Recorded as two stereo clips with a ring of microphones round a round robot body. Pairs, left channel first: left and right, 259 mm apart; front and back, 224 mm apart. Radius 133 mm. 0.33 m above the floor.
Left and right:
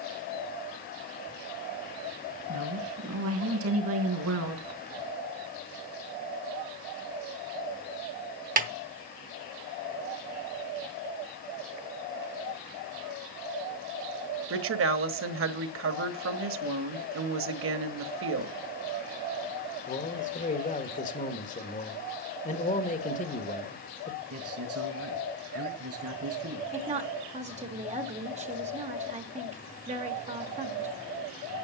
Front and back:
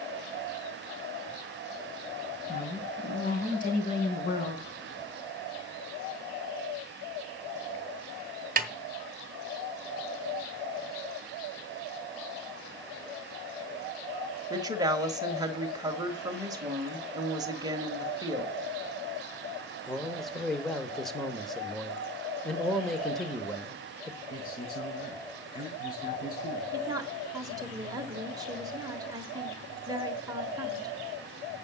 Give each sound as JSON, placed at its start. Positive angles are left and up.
{"t": 2.5, "sound": "a woman speaking", "azimuth_deg": -55, "distance_m": 4.5}
{"t": 8.6, "sound": "a snare drum", "azimuth_deg": -140, "distance_m": 1.3}
{"t": 14.5, "sound": "a woman speaking", "azimuth_deg": -110, "distance_m": 1.3}
{"t": 19.9, "sound": "a man speaking", "azimuth_deg": 90, "distance_m": 1.2}
{"t": 24.3, "sound": "a man speaking", "azimuth_deg": -60, "distance_m": 5.0}
{"t": 26.7, "sound": "a woman speaking", "azimuth_deg": -125, "distance_m": 1.3}